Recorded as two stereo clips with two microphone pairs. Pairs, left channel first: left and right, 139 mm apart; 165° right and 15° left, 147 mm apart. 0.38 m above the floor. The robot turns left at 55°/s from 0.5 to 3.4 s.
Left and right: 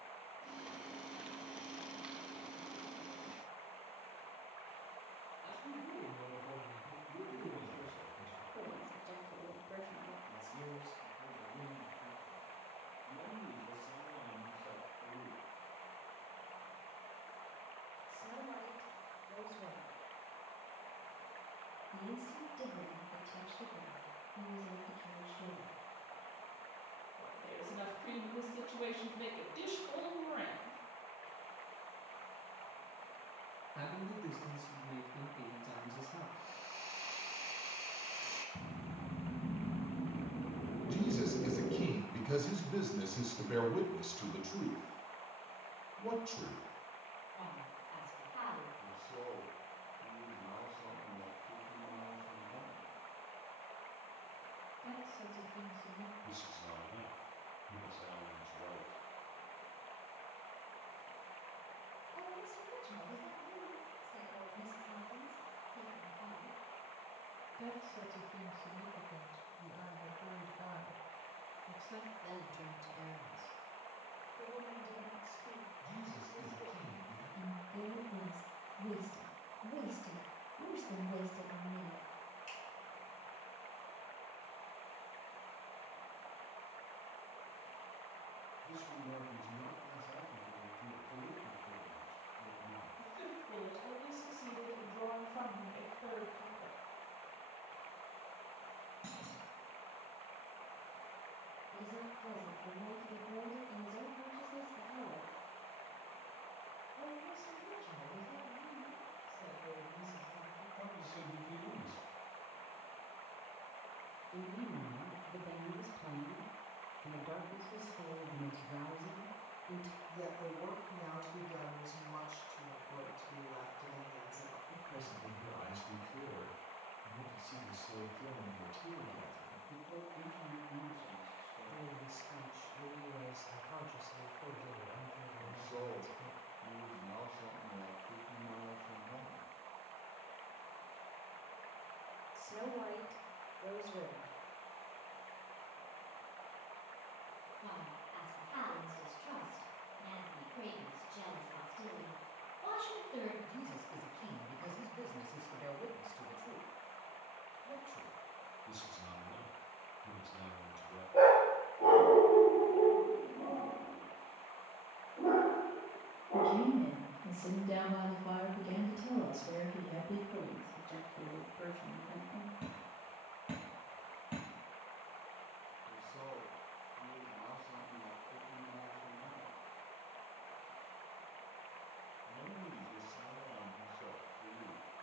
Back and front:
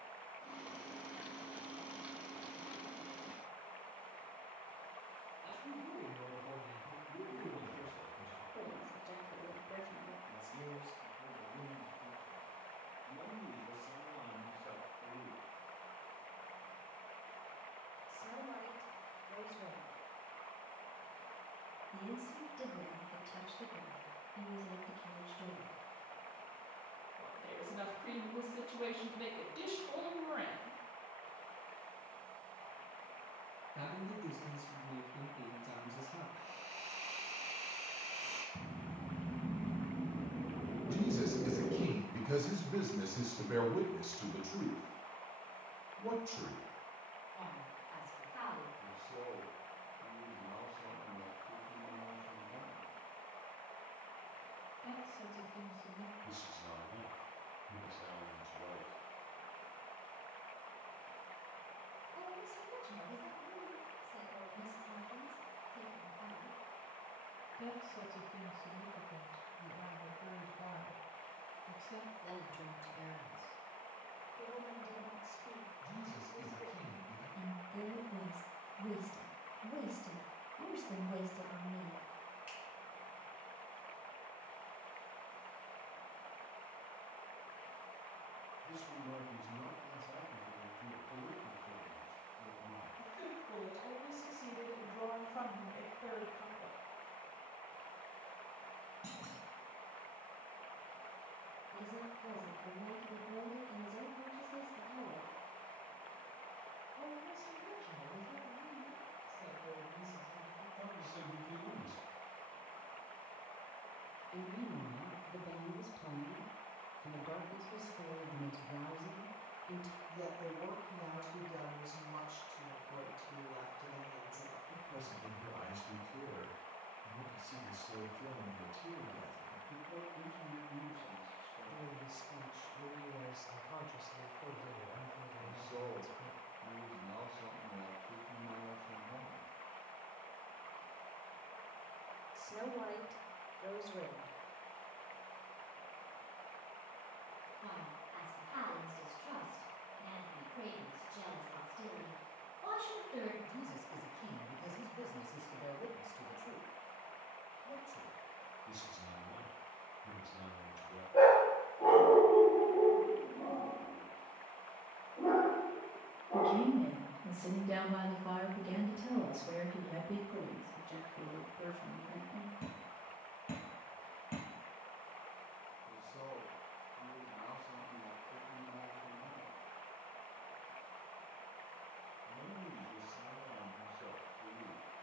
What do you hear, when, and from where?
5.4 s a man speaking: 65° left, 2.5 m
6.8 s a man speaking: 160° left, 2 m
8.5 s a woman speaking: 135° right, 1.0 m
10.2 s a man speaking: 30° left, 3 m
13.1 s a man speaking: 130° left, 2.5 m
18.1 s a woman speaking: 35° right, 1.1 m
21.9 s a woman speaking: 115° left, 2 m
27.2 s a woman speaking: 65° left, 2 m
33.8 s a man speaking: 5° left, 3 m
36.4 s a hiss: 25° right, 0.9 m
38.5 s a whoosh: 105° left, 0.6 m
40.9 s a man speaking: 10° left, 1.4 m
47.4 s a woman speaking: 130° left, 3 m
48.8 s a man speaking: 25° left, 3 m
54.8 s a woman speaking: 160° left, 2.5 m
56.2 s a man speaking: 15° left, 1.8 m
62.1 s a woman speaking: 45° left, 3 m
67.6 s a woman speaking: 150° right, 1.8 m
72.2 s a woman speaking: 110° right, 0.8 m
74.4 s a woman speaking: 145° left, 1.4 m
75.8 s a man speaking: 135° left, 3 m
77.3 s a woman speaking: 110° left, 1.8 m
82.5 s a finger snap: 90° left, 1.8 m
88.6 s a man speaking: 75° left, 1.4 m
93.0 s a woman speaking: 125° left, 3 m
99.0 s a clunk: 160° right, 2 m
101.7 s a woman speaking: 10° left, 2.5 m
107.0 s a woman speaking: 50° left, 2.0 m
110.8 s a man speaking: 40° left, 3 m
114.3 s a woman speaking: 155° right, 1.2 m
120.1 s a woman speaking: 20° left, 3 m
124.7 s a man speaking: 50° left, 2 m
129.7 s a man speaking: 20° left, 2.5 m
131.7 s a woman speaking: 140° right, 1.0 m
135.4 s a man speaking: 15° right, 1.8 m
142.3 s a woman speaking: 60° right, 0.8 m
147.6 s a woman speaking: 45° left, 3 m
153.4 s a man speaking: 165° right, 1.4 m
158.7 s a man speaking: straight ahead, 3 m
161.1 s a dog barking: 140° left, 2 m
166.3 s a woman speaking: 90° left, 1.3 m
170.3 s a woman speaking: 15° left, 1.7 m
172.6 s hammering: 170° right, 2.5 m
175.9 s a man speaking: 170° left, 2.5 m
182.3 s a man speaking: straight ahead, 1.9 m